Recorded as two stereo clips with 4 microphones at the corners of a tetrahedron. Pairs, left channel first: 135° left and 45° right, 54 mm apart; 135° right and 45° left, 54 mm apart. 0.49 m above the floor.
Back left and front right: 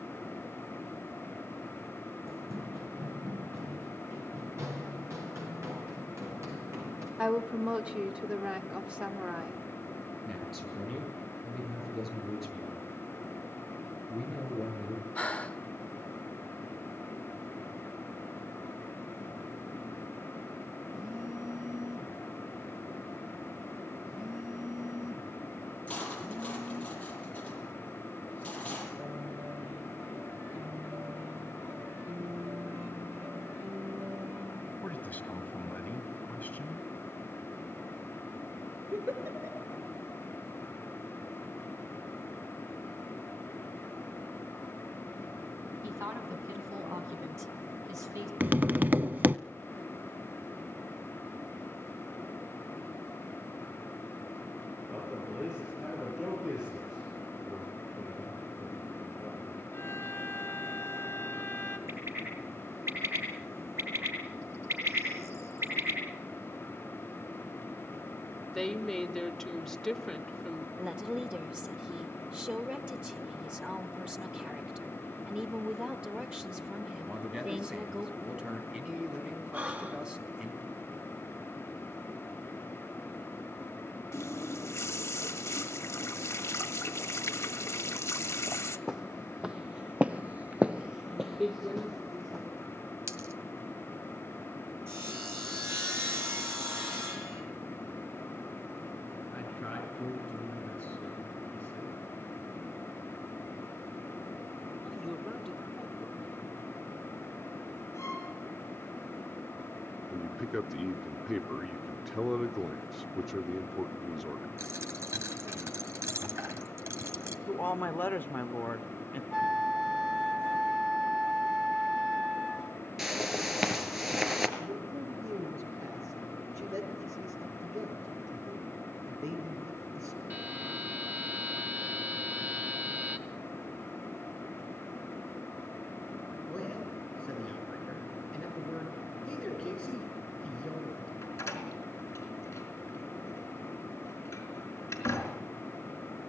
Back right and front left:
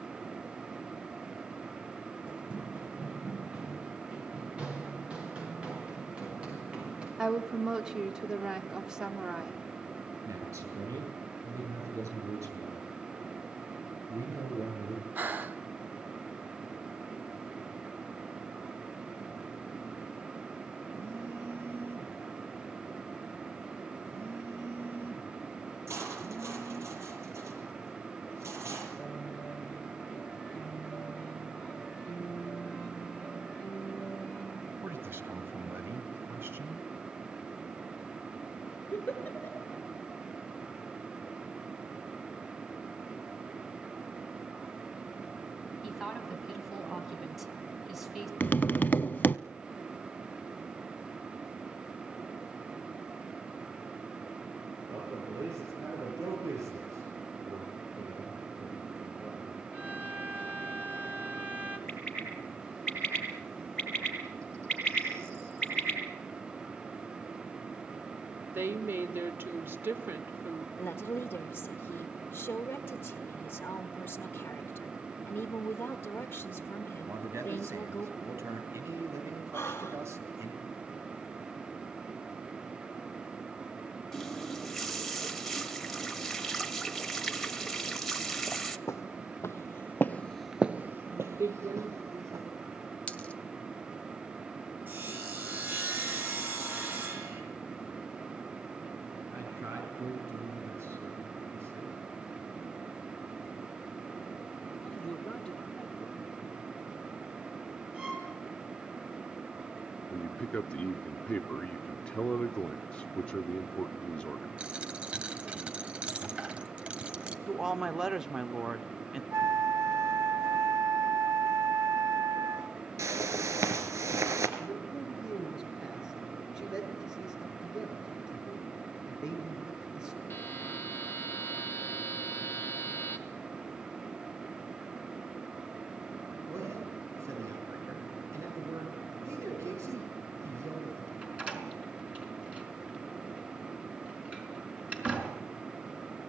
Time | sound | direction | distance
2.3 | running footsteps | 20° right | 1.9 m
7.2 | a woman speaking | 10° right | 1.4 m
10.2 | a man speaking | 45° left | 10 m
15.2 | breathing | 85° left | 0.9 m
20.9 | a phone buzzing | 35° left | 3 m
25.9 | cutlery clinking | 70° left | 8.5 m
29.0 | a piano | 60° right | 3 m
34.8 | a man speaking | 85° left | 2 m
38.9 | a giggle | 75° right | 4.5 m
45.8 | a woman speaking | 40° right | 3 m
48.4 | tapping | 90° right | 0.5 m
54.9 | a man speaking | 30° left | 9 m
59.7 | a violin | 100° left | 3 m
61.9 | a bird | 60° right | 5.5 m
68.5 | a woman speaking | 55° left | 1.8 m
70.8 | a woman speaking | 105° right | 1.5 m
77.1 | a man speaking | 30° left | 3.5 m
79.5 | breathing | 100° right | 1.6 m
84.1 | a running tap | 140° left | 1.6 m
88.9 | footsteps | 120° right | 1.6 m
93.1 | a dropped coin | 70° right | 0.9 m
94.9 | sawing | 5° right | 7.5 m
99.3 | a man speaking | 75° left | 4.5 m
104.8 | a man speaking | 155° right | 1.4 m
107.9 | a violin | 110° left | 10 m
110.1 | a man speaking | 125° right | 0.7 m
114.6 | a dropped coin | 20° right | 1.4 m
117.5 | a woman speaking | 120° left | 0.9 m
119.3 | a flute | 30° left | 1.5 m
123.0 | a whoosh | 40° left | 2.5 m
124.6 | a man speaking | 30° right | 6.5 m
130.3 | a buzzer | 95° right | 1.5 m
136.5 | a man speaking | 65° left | 6 m
141.2 | a door slam | 110° left | 4.5 m